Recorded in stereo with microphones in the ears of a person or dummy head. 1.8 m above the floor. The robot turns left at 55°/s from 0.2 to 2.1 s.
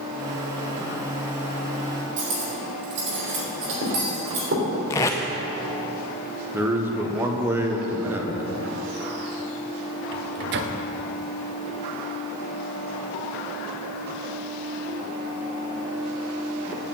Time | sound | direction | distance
2.2 | cutlery clinking | 60° right (ahead or behind) | 3 m
4.9 | tape being pulled | 20° left (ahead or behind) | 0.8 m
6.5 | a man speaking | 15° right (ahead or behind) | 1.3 m
10.1 | a microwave | 60° right (ahead or behind) | 0.8 m